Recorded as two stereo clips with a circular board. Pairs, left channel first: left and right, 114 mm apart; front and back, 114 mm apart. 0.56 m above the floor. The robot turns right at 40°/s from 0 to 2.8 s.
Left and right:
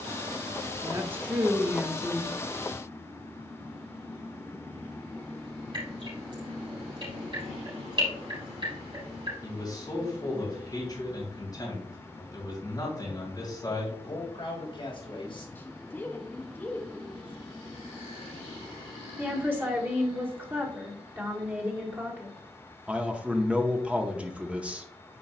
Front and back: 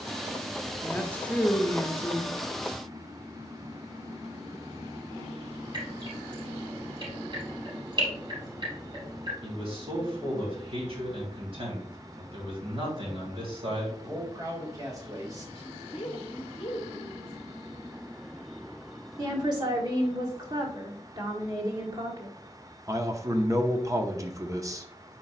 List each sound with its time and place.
0.8 s a woman speaking: 70° right, 0.9 m; by 2.4 s 5° right, 0.9 m
5.7 s dripping: 135° right, 4 m
9.4 s a man speaking: 145° left, 2.5 m
14.0 s a man speaking: 125° left, 3 m
15.6 s a woman speaking: 25° left, 0.8 m
19.2 s a woman speaking: 155° right, 1.7 m
22.9 s a man speaking: 160° right, 0.7 m